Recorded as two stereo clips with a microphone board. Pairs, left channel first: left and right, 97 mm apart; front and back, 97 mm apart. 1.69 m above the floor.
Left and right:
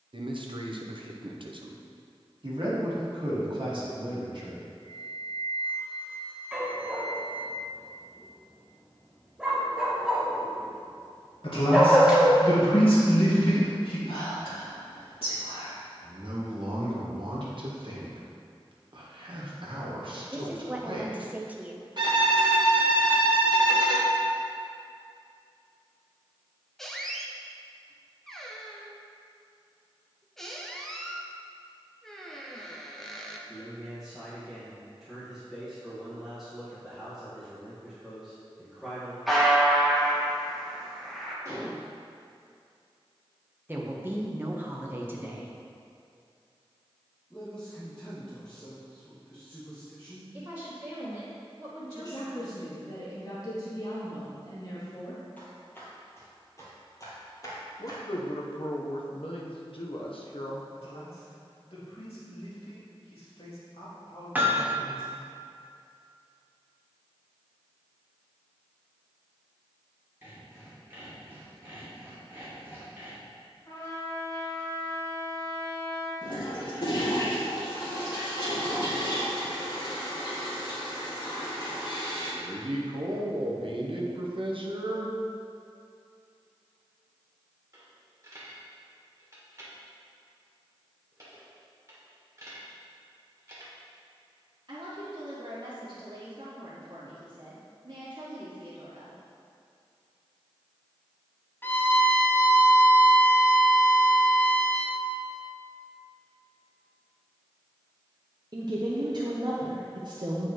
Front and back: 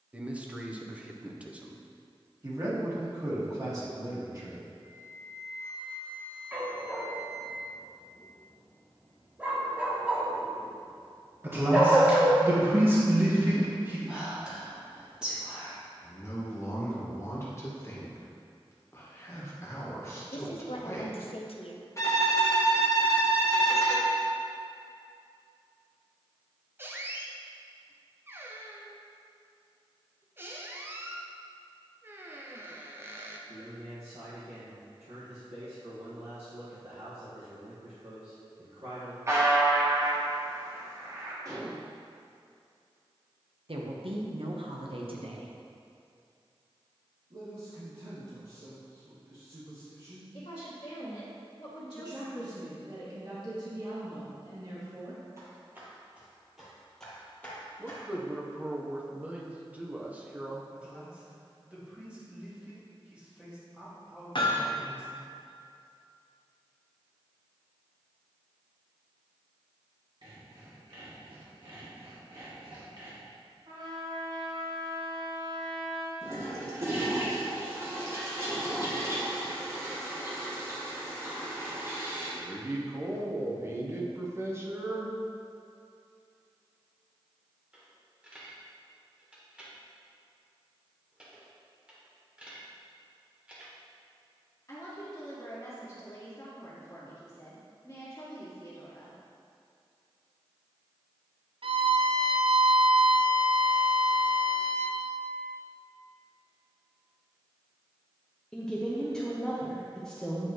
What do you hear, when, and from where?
0.1 s a man speaking: 105° right, 0.8 m
2.4 s a man speaking: 125° right, 1.8 m
4.8 s a flute: 120° right, 1.6 m
6.5 s a dog barking: 155° right, 1.2 m
11.4 s a man speaking: 115° left, 1.8 m
14.1 s whispering: 100° left, 2 m
16.0 s a man speaking: 60° right, 1.5 m
20.3 s a woman speaking: 15° right, 0.7 m
22.0 s a violin: 55° right, 1.1 m
26.8 s a squeak: 170° left, 0.6 m
33.5 s a man speaking: straight behind, 1.8 m
39.3 s a buzzer: straight behind, 1.2 m
41.5 s dishes clattering: 140° right, 1.6 m
43.7 s a woman speaking: 160° right, 1.0 m
47.3 s a man speaking: 165° left, 2.0 m
50.3 s a woman speaking: 20° right, 1.8 m
51.9 s a woman speaking: 135° left, 2.5 m
55.4 s footsteps: 150° left, 2.0 m; by 58.0 s 60° left, 2.5 m
57.8 s a man speaking: 105° left, 0.9 m
60.7 s a man speaking: 100° left, 2 m
64.3 s hammering: 20° right, 0.9 m
70.2 s sawing: 155° right, 2.5 m
73.7 s a trumpet: 140° left, 1.5 m
76.2 s a toilet flushing: 125° left, 1.9 m
82.4 s a man speaking: 120° right, 0.9 m
87.7 s a dropped coin: 110° right, 1.5 m
94.7 s a woman speaking: 50° right, 1.4 m
101.6 s a violin: 160° left, 0.5 m
108.5 s a woman speaking: 80° right, 0.7 m